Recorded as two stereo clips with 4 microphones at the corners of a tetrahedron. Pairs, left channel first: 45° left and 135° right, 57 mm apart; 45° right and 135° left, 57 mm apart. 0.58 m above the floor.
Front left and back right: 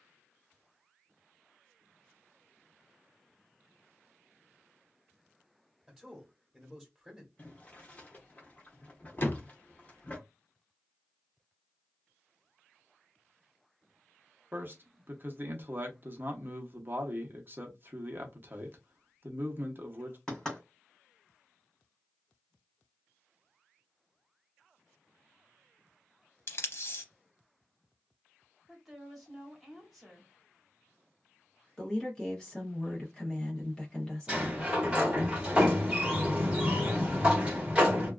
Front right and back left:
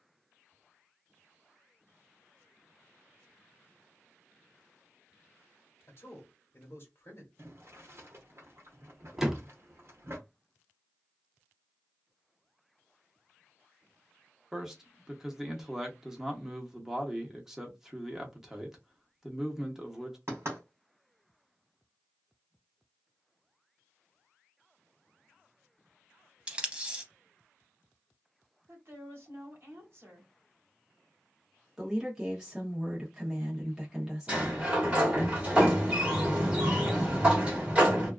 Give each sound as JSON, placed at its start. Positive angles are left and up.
{"t": 5.9, "sound": "a man speaking", "azimuth_deg": -50, "distance_m": 1.3}
{"t": 7.4, "sound": "boiling", "azimuth_deg": 105, "distance_m": 0.8}
{"t": 9.2, "sound": "a door slam", "azimuth_deg": 55, "distance_m": 0.6}
{"t": 14.5, "sound": "a man speaking", "azimuth_deg": -145, "distance_m": 0.8}
{"t": 20.3, "sound": "knocking", "azimuth_deg": 120, "distance_m": 1.6}
{"t": 26.5, "sound": "tape being pulled", "azimuth_deg": 65, "distance_m": 0.6}
{"t": 28.7, "sound": "a woman speaking", "azimuth_deg": 135, "distance_m": 1.2}
{"t": 31.8, "sound": "a woman speaking", "azimuth_deg": 85, "distance_m": 0.8}
{"t": 34.3, "sound": "a sliding door", "azimuth_deg": 175, "distance_m": 1.4}